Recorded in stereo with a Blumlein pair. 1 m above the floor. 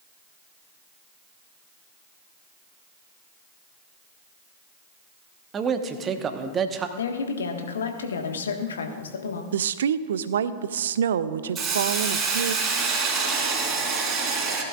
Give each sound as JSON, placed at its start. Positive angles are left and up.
{"t": 5.5, "sound": "a man speaking", "azimuth_deg": -25, "distance_m": 1.2}
{"t": 7.0, "sound": "a woman speaking", "azimuth_deg": 65, "distance_m": 1.6}
{"t": 9.5, "sound": "a woman speaking", "azimuth_deg": -65, "distance_m": 0.6}
{"t": 11.6, "sound": "a hiss", "azimuth_deg": -25, "distance_m": 3.0}